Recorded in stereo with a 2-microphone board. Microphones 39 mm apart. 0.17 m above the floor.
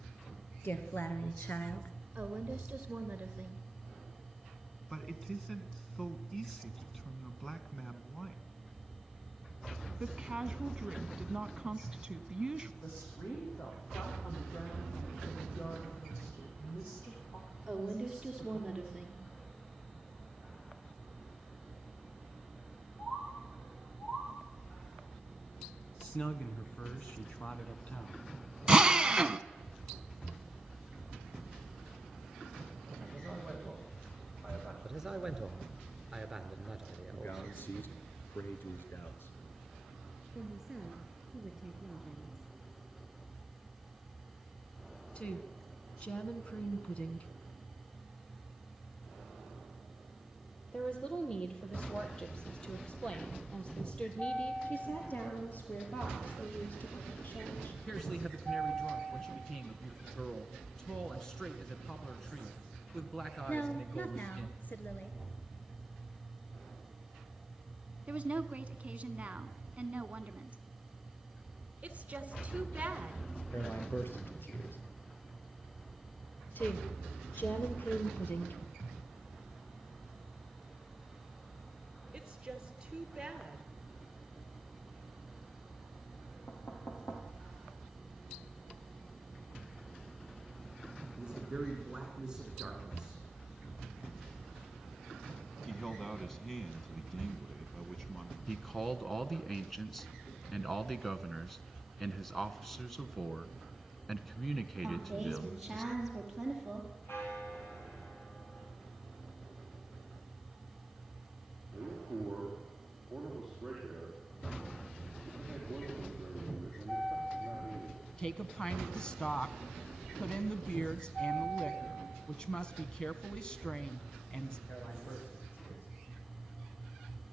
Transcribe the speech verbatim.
Your flattery, child. Oh, and there's just one other thing. But it isn't so easy to turn a black man white. This casual drink did not constitute the usual. The scream fell flat on the ground and the yard next to Mister Hopkins. Oh, and there's just one other thing. Snug in her furs, she trotted uptown. But as I went on, I abandoned that idea. God ceased to pray to his doubts. For himself, he would take no offense. Two. German prune pudding. There was little need for the swart gypsies to explain, as they stood knee-deep. He sat down on the square box they used to put the shells. Scarcely had the canary drunk when she became a beautiful girl, tall and straight as a poplar tree, with black eyes no, and a golden not now, skin. Said Lily. There was no great occasion now, and no wonderment. It's just too bad. Caroline burst into tears. Two. German prune pudding. It's just too bad. It was the very blackness of darkness. He held out his hand to the gangway by which monarch. He called all the ancients and all the governors and his officers of war, and communicated to them. When chimes were plentiful. Therefore, order was spread there. Take a pint of the stock, put in the beards and the liquor, which must be carefully strained and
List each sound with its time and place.
0.6 s a woman speaking: 60° left (ahead or behind), 2.5 m; by 2.0 s 50° left (ahead or behind), 1.8 m
2.1 s a woman speaking: 35° right (ahead or behind), 1.5 m
4.9 s a man speaking: 10° left (ahead or behind), 2 m
10.0 s a woman speaking: 20° right (ahead or behind), 1.1 m
12.8 s a woman speaking: 75° left (ahead or behind), 8.5 m
17.7 s a woman speaking: 15° right (ahead or behind), 3.5 m
23.0 s a bird: 15° left (ahead or behind), 3 m
26.0 s a man speaking: 30° left (ahead or behind), 2 m
28.7 s a drill: 25° right (ahead or behind), 0.6 m
33.0 s a man speaking: 20° left (ahead or behind), 8.5 m
34.8 s a man speaking: 10° right (ahead or behind), 2.0 m
37.1 s a man speaking: 60° left (ahead or behind), 3 m
40.4 s a woman speaking: 10° right (ahead or behind), 3.5 m
45.1 s a woman speaking: 30° left (ahead or behind), 1.8 m
50.7 s a woman speaking: 20° left (ahead or behind), 4 m
54.6 s a woman speaking: 40° left (ahead or behind), 4.5 m
57.9 s a man speaking: 10° left (ahead or behind), 1.7 m
63.5 s a woman speaking: 50° left (ahead or behind), 2.5 m
68.1 s a woman speaking: 35° right (ahead or behind), 1.3 m
71.8 s a woman speaking: 35° right (ahead or behind), 1.7 m
73.5 s a man speaking: 60° left (ahead or behind), 4.5 m
76.5 s a woman speaking: 55° left (ahead or behind), 3.5 m
82.1 s a woman speaking: 20° right (ahead or behind), 3.5 m
86.5 s knocking: 70° left (ahead or behind), 4 m
91.2 s a man speaking: 15° right (ahead or behind), 9 m
95.7 s a man speaking: 5° left (ahead or behind), 1.7 m
98.5 s a man speaking: 5° left (ahead or behind), 1.4 m
104.8 s a woman speaking: 5° right (ahead or behind), 5 m
107.1 s a bell: 75° left (ahead or behind), 8 m
111.7 s a man speaking: centre (ahead or behind), 5.5 m
118.2 s a woman speaking: 20° left (ahead or behind), 1.3 m
124.7 s a man speaking: 60° left (ahead or behind), 7 m